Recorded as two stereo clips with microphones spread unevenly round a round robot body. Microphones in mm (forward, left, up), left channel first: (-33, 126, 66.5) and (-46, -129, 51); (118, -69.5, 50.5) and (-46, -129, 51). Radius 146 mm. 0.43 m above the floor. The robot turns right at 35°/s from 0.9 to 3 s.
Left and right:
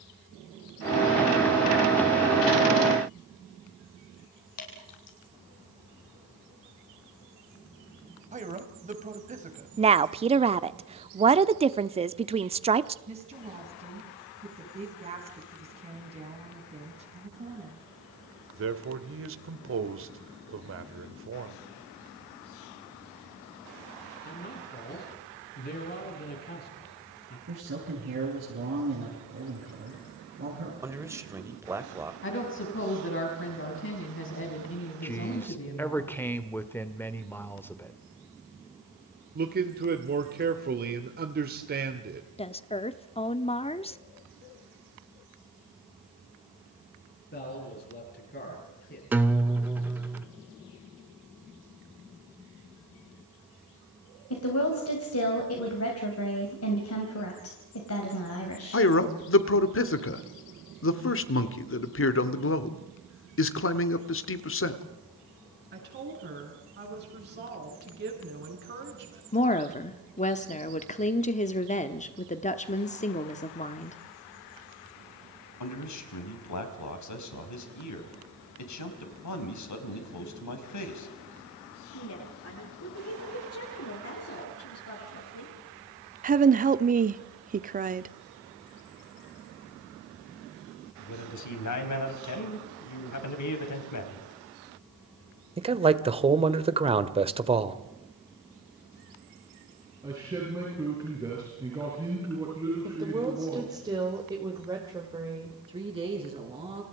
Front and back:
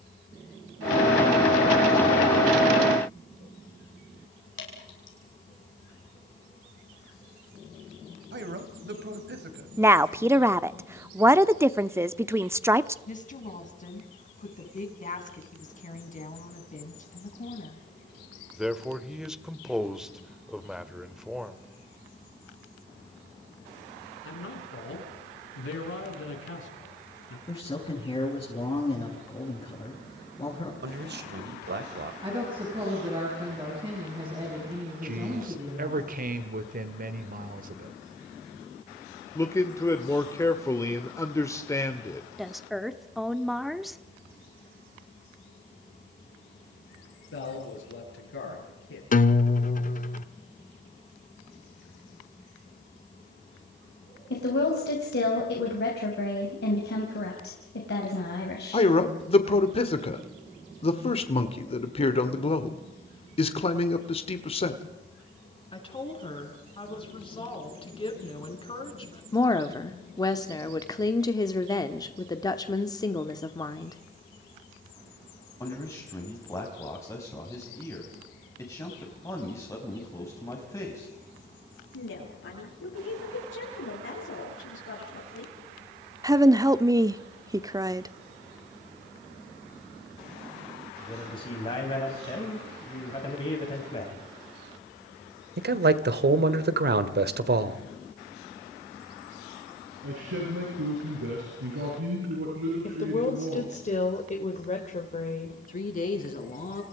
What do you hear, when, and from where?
4.6 s dripping: 50° left, 5 m
8.3 s a man speaking: 155° right, 3.5 m
9.8 s a woman speaking: 100° right, 0.8 m
13.1 s a woman speaking: 25° right, 4.5 m
18.5 s a man speaking: 75° right, 2 m
24.2 s a man speaking: 30° left, 6.5 m
27.5 s a man speaking: 45° right, 6.5 m
30.8 s a man speaking: 170° right, 2.5 m
32.2 s a woman speaking: 130° left, 4.5 m
35.0 s a man speaking: 170° left, 1.5 m
39.4 s a man speaking: 50° right, 1.6 m
42.4 s a woman speaking: 110° left, 0.9 m
47.3 s a man speaking: 30° left, 9.5 m
49.1 s a guitar: 15° right, 1.1 m
54.3 s a woman speaking: 50° left, 3 m
58.7 s a man speaking: 70° left, 1.6 m
65.7 s a woman speaking: 40° right, 7.5 m
69.3 s a woman speaking: 55° left, 1.1 m
75.6 s a man speaking: 95° left, 4 m
81.9 s a woman speaking: 45° left, 9.5 m
86.2 s a woman speaking: 105° right, 0.9 m
91.0 s a man speaking: 90° left, 4 m
95.6 s a man speaking: 155° right, 1.6 m
100.0 s a man speaking: 170° right, 7.5 m
102.8 s a woman speaking: 20° right, 2.5 m
105.7 s a woman speaking: 20° right, 7 m